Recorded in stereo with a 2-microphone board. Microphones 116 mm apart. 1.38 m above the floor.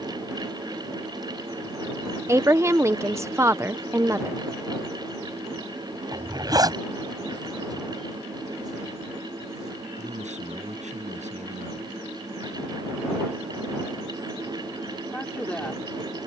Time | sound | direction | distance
2.3 | a woman speaking | 25° right (ahead or behind) | ?
6.1 | a zipper | 35° right (ahead or behind) | ?
10.0 | a man speaking | 90° right | ?
15.1 | a woman speaking | 10° left (ahead or behind) | ?